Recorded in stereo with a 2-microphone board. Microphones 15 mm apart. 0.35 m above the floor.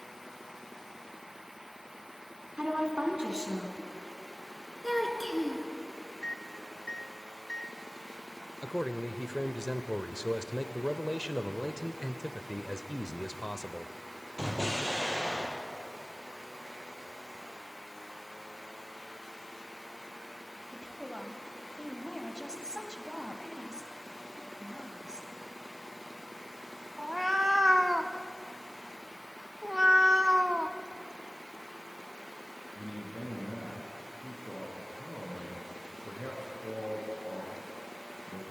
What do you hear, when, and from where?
2.6 s a woman speaking: 50° right (ahead or behind), 4 m
4.8 s a child speaking: 25° left (ahead or behind), 3 m
6.2 s a microwave: 55° left (ahead or behind), 1.7 m
8.6 s a man speaking: 25° left (ahead or behind), 0.8 m
14.4 s an explosion: 40° left (ahead or behind), 4.5 m
20.7 s a woman speaking: 50° right (ahead or behind), 2.5 m
27.0 s a cat meowing: 60° right (ahead or behind), 0.9 m
32.8 s a man speaking: 30° right (ahead or behind), 4.5 m